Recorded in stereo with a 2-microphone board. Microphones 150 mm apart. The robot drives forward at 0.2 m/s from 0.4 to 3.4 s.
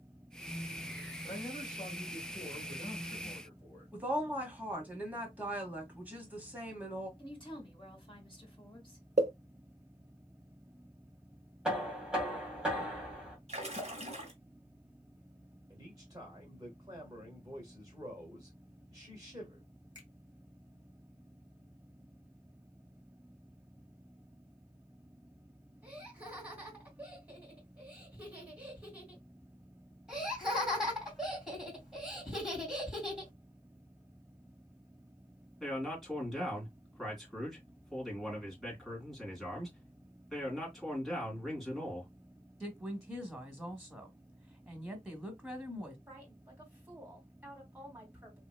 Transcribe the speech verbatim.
I never saw you before without your mortarboard. With all my heart, and in that dialect, which is the same in all... Can you tell me where I'll find Mister Forbes? And each time the clamoring voices rose, she shivered. They are not torn down, cried Scrooge, folding one of his bed curtains in his arms. They are not torn down, rings and all. Dick winked his eyes also, and yet they looked rather moist. Frightened like a fool, out of all my purpose.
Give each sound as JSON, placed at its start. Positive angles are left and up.
{"t": 1.2, "sound": "a man speaking", "side_deg": 30, "distance_m": 1.9}
{"t": 3.9, "sound": "a woman speaking", "side_deg": -10, "distance_m": 1.8}
{"t": 7.2, "sound": "a woman speaking", "side_deg": 35, "distance_m": 1.7}
{"t": 9.2, "sound": "a pop", "side_deg": -55, "distance_m": 0.6}
{"t": 11.7, "sound": "knocking", "side_deg": -5, "distance_m": 1.9}
{"t": 13.5, "sound": "a splash", "side_deg": -45, "distance_m": 1.9}
{"t": 15.7, "sound": "a man speaking", "side_deg": -20, "distance_m": 1.4}
{"t": 19.9, "sound": "a finger snap", "side_deg": 30, "distance_m": 2.0}
{"t": 25.8, "sound": "laughter", "side_deg": -10, "distance_m": 3.0}
{"t": 30.1, "sound": "laughter", "side_deg": -5, "distance_m": 3.0}
{"t": 35.6, "sound": "a man speaking", "side_deg": 0, "distance_m": 3.0}
{"t": 42.6, "sound": "a woman speaking", "side_deg": 0, "distance_m": 0.9}
{"t": 46.1, "sound": "a woman speaking", "side_deg": -10, "distance_m": 3.0}